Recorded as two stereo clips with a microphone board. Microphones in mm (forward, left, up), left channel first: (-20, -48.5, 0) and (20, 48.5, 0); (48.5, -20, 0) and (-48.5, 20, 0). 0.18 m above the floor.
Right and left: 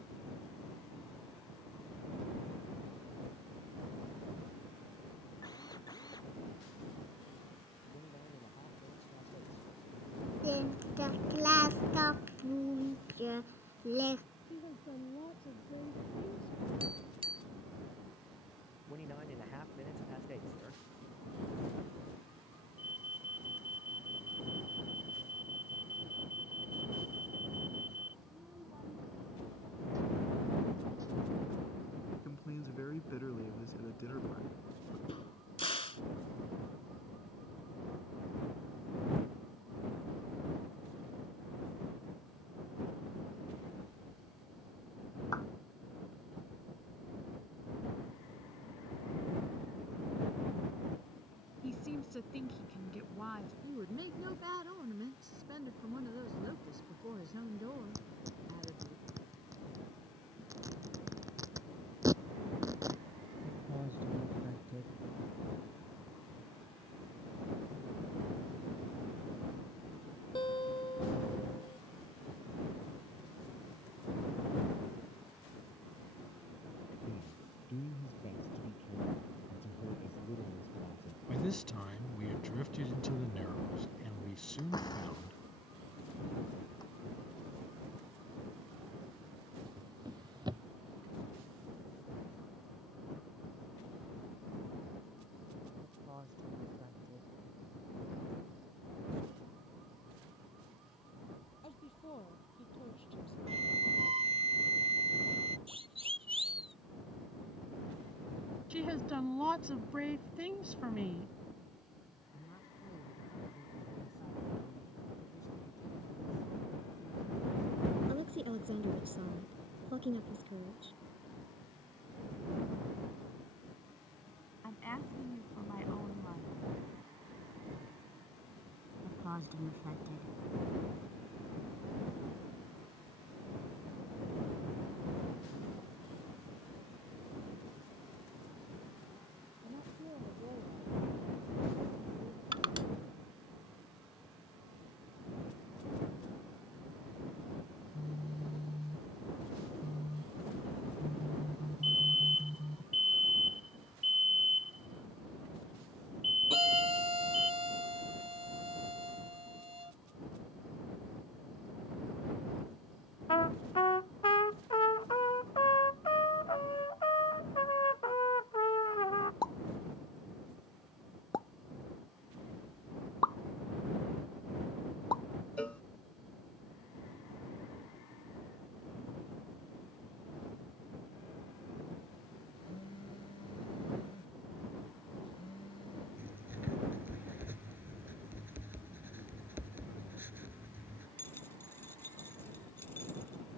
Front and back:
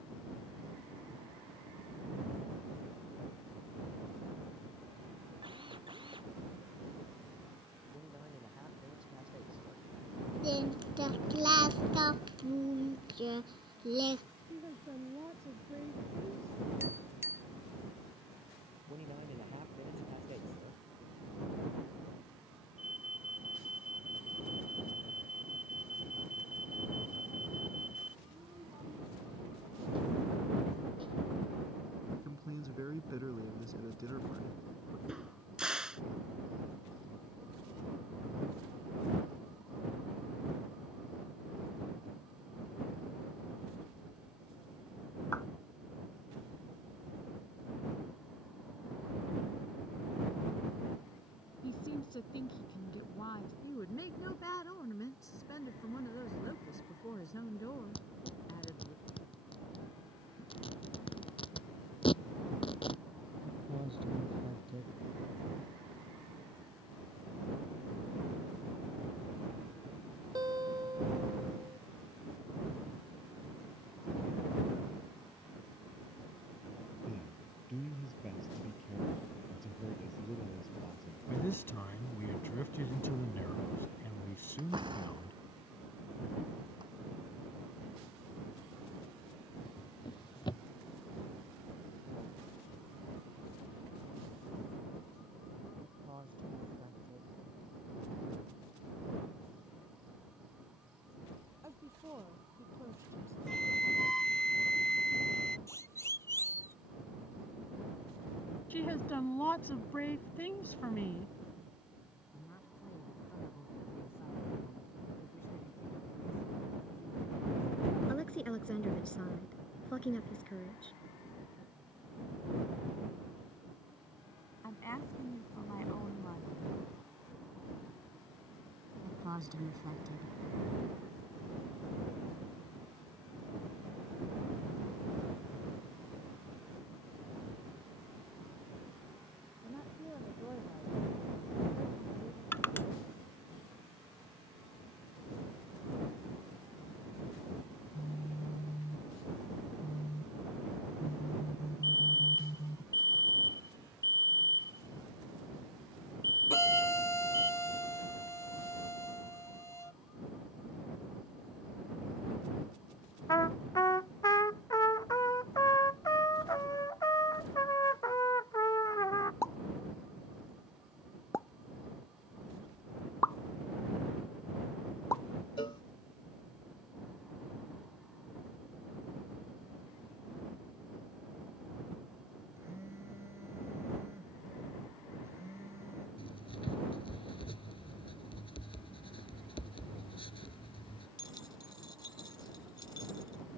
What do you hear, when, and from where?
5.4 s a drill: 165° right
7.9 s a man speaking: 125° right
10.4 s singing: 130° left
14.5 s a woman speaking: 145° right
16.8 s tapping: 95° left
18.9 s a man speaking: 155° left
22.8 s an alarm: 5° right
28.2 s a child speaking: 125° left
32.1 s a man speaking: 165° right
35.1 s a crack: 120° right
45.3 s a clap: 75° right
51.6 s a woman speaking: 25° right
53.6 s a woman speaking: 25° left
58.0 s tearing paper: 5° left
63.4 s a woman speaking: 135° left
70.3 s a guitar: 155° right
77.0 s a man speaking: 110° right
81.3 s a man speaking: 35° right
84.6 s a door slam: 165° right
89.7 s a drawer: 20° left
95.8 s a woman speaking: 120° left
101.6 s a woman speaking: 140° right
103.5 s a flute: 60° left
105.7 s a siren: 40° left; by 106.8 s 45° left
108.7 s a woman speaking: 10° left
112.3 s a man speaking: 75° right
118.1 s a woman speaking: 55° left
124.6 s a woman speaking: 60° right
129.0 s a woman speaking: 125° left
139.6 s a woman speaking: 70° left
142.5 s crushing: 40° left
147.8 s a phone buzzing: 20° right
151.8 s a fire alarm: 20° right
156.5 s a violin: 40° left
163.3 s a trumpet: 75° right
169.4 s a pop: 80° right
175.6 s a cowbell: 40° right
182.6 s a phone buzzing: 140° right
186.2 s writing: straight ahead
191.2 s keys jangling: 50° right